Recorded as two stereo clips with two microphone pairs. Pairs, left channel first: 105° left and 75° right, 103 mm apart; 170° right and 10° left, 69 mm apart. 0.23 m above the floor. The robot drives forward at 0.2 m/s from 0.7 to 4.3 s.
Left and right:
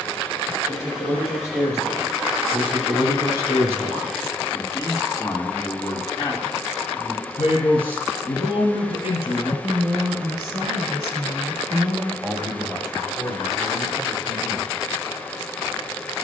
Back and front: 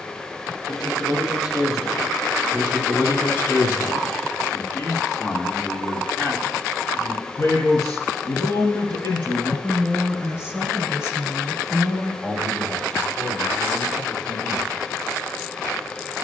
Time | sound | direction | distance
0.6 | a man speaking | 130° right | 5 m
2.5 | a man speaking | 125° right | 2.5 m
4.5 | a man speaking | 150° left | 2 m
7.3 | a man speaking | 135° left | 2.5 m
9.6 | a woman speaking | 120° right | 2.5 m
12.2 | a man speaking | 155° right | 1.2 m